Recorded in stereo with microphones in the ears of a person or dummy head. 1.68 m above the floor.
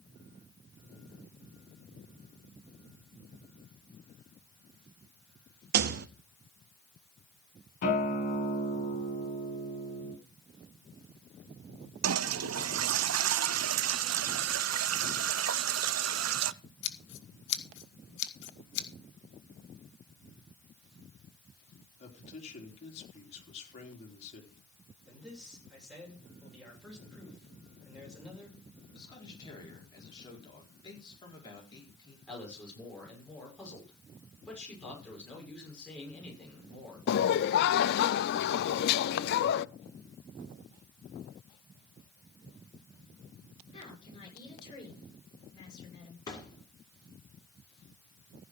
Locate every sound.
5.7 s a rattle: 50° right (ahead or behind), 0.7 m
7.8 s a guitar: 45° left (ahead or behind), 3 m
12.0 s a toilet flushing: 75° right (ahead or behind), 0.5 m
16.8 s scissors: 65° left (ahead or behind), 1.5 m
22.0 s a man speaking: 35° left (ahead or behind), 4 m
25.1 s a man speaking: 5° right (ahead or behind), 6.5 m
28.9 s a man speaking: 20° left (ahead or behind), 4.5 m
32.3 s a man speaking: centre (ahead or behind), 6 m
37.1 s laughter: 60° left (ahead or behind), 0.5 m
43.7 s a woman speaking: 20° left (ahead or behind), 8 m
46.3 s a thud: 25° left (ahead or behind), 2.5 m